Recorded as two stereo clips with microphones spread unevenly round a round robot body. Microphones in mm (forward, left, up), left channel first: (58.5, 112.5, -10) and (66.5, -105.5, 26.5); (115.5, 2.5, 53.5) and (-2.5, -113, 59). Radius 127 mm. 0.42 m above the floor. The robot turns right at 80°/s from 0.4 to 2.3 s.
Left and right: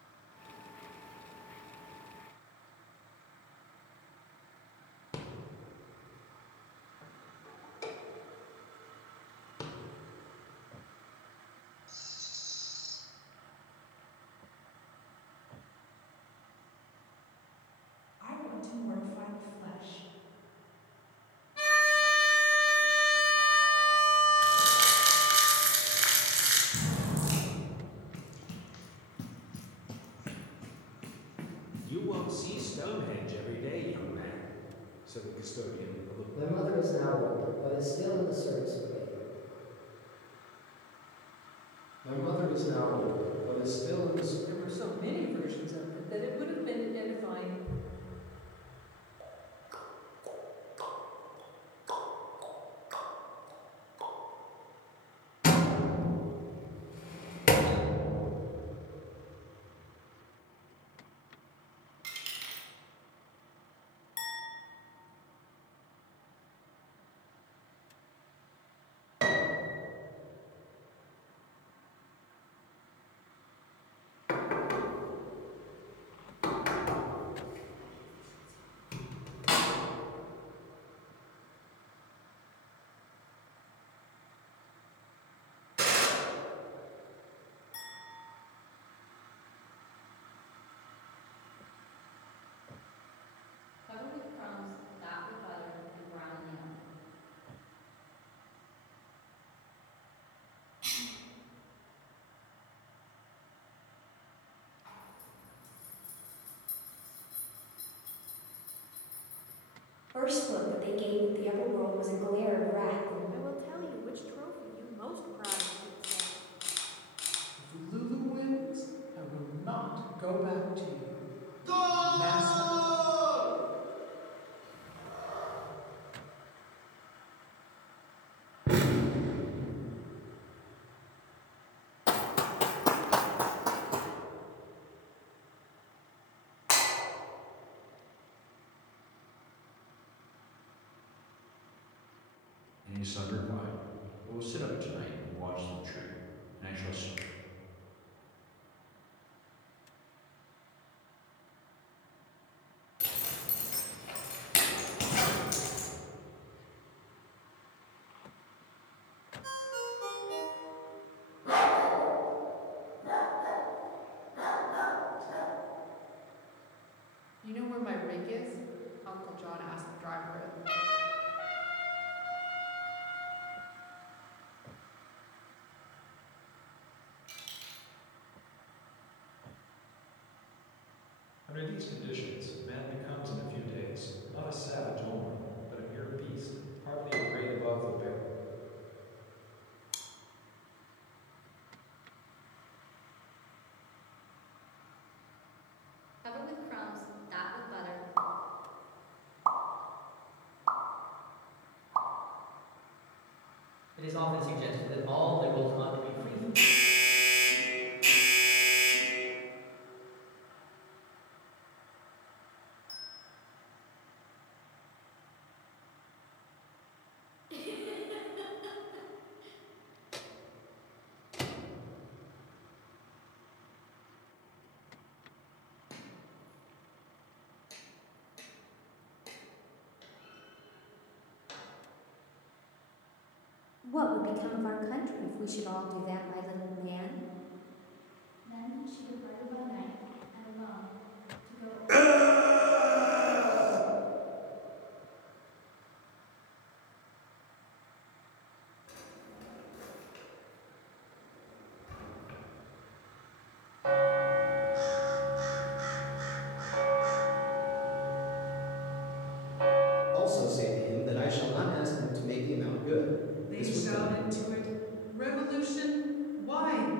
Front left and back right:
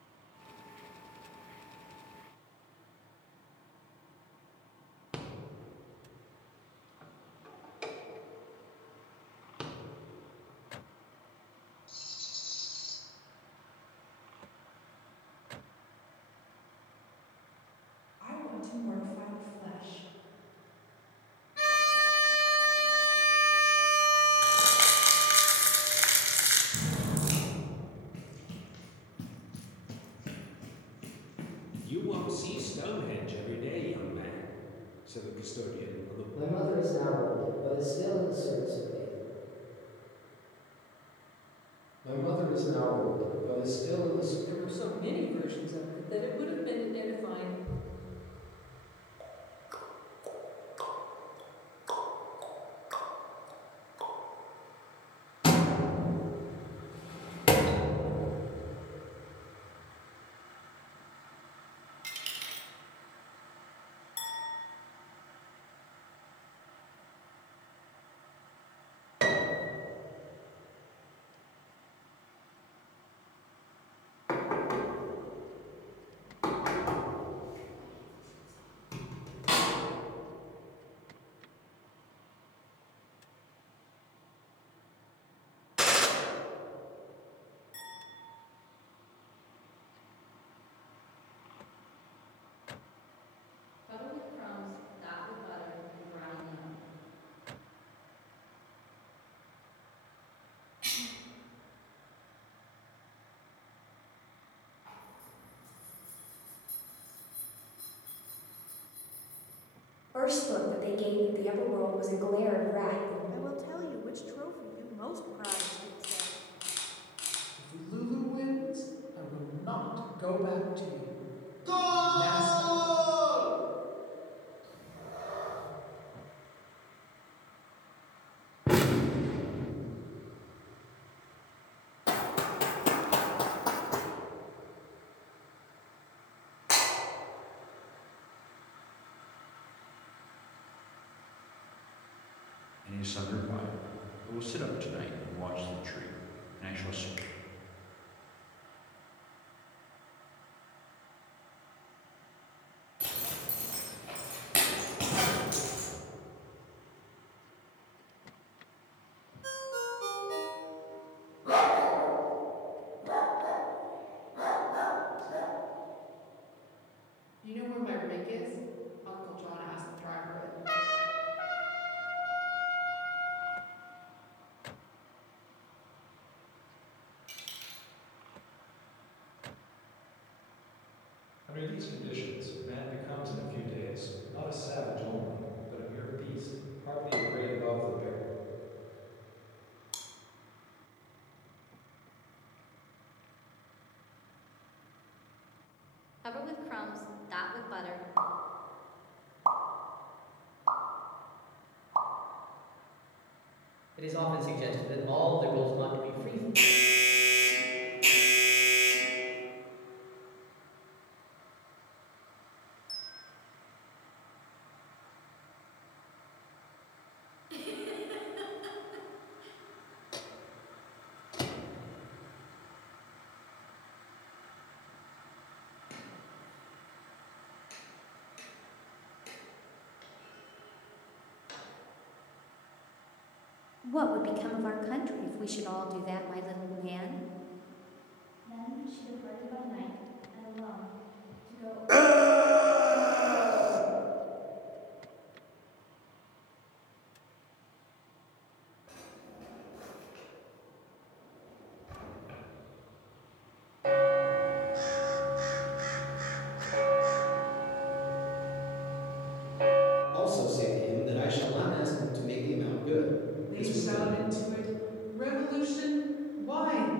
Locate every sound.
5.1 s a rattle: 140° left, 0.6 m
11.9 s a rattle: 5° right, 1.0 m
18.2 s a woman speaking: 70° left, 2 m
21.6 s a violin: 30° left, 2 m
24.4 s crumpling: 60° right, 1.0 m
26.7 s dripping: 165° right, 1.2 m
28.1 s running footsteps: 95° left, 1.1 m; by 32.7 s 15° right, 2.5 m
31.9 s a man speaking: 45° left, 0.9 m
36.4 s a man speaking: 80° left, 1.2 m
42.0 s a man speaking: 65° left, 2 m
44.5 s a woman speaking: 10° right, 1.8 m
47.7 s a thud: 75° right, 0.8 m
49.2 s ticking: 45° right, 1.4 m
55.4 s a door slam: 90° left, 0.8 m
62.0 s a dropped coin: 95° right, 1.4 m
64.2 s a clink: 75° left, 1.0 m
69.2 s a piano: 140° right, 0.8 m
74.3 s knocking: 105° left, 0.8 m
79.5 s a snare drum: 90° left, 1.6 m
85.8 s a gunshot: 50° right, 1.0 m
87.7 s a clink: 90° left, 2.5 m
93.9 s a woman speaking: 30° left, 1.9 m
100.8 s a cough: 115° right, 2 m
104.8 s a zipper: 100° left, 2.5 m
110.1 s a woman speaking: 25° right, 2.5 m
113.3 s a woman speaking: 5° left, 0.8 m
115.4 s a camera shutter: 55° left, 1.3 m
117.6 s a woman speaking: 15° right, 1.9 m
121.6 s a shout: 75° right, 1.9 m
124.6 s a cat meowing: 120° right, 1.3 m
128.7 s an explosion: 45° right, 0.6 m
132.1 s running footsteps: 60° left, 0.7 m; by 134.1 s 30° right, 1.1 m
136.7 s breaking glass: 85° left, 2.5 m
142.8 s a man speaking: 25° right, 1.4 m
147.2 s a finger snap: 100° left, 0.7 m
153.0 s a zipper: 145° left, 1.6 m
159.4 s a ringtone: 130° right, 0.9 m
161.4 s a dog barking: 55° left, 2.5 m
167.4 s a woman speaking: 10° left, 2 m
170.7 s a trumpet: 90° left, 0.7 m
177.3 s a dropped coin: 90° right, 1.5 m
181.5 s a man speaking: 75° left, 2 m
187.1 s a piano: 85° right, 0.6 m
189.9 s chewing: 100° left, 0.6 m
196.2 s a woman speaking: 40° right, 1.4 m
198.2 s a pop: 90° right, 0.7 m
204.0 s a man speaking: 130° right, 1.6 m
206.6 s an alarm: 95° right, 1.6 m
212.9 s a bell: 30° left, 1.2 m
217.5 s a giggle: 155° right, 1.1 m
220.1 s a microwave: 25° left, 0.6 m
225.9 s chopping: 15° left, 2 m
230.0 s a clunk: 40° left, 1.8 m
233.8 s a woman speaking: 125° left, 0.8 m
238.4 s a woman speaking: 125° left, 2 m
241.9 s a shout: 85° right, 1.0 m
248.9 s a drawer: 140° left, 1.5 m
253.8 s a bell: 110° right, 0.7 m
260.1 s a man speaking: 35° left, 1.6 m
263.4 s a woman speaking: 105° left, 1.7 m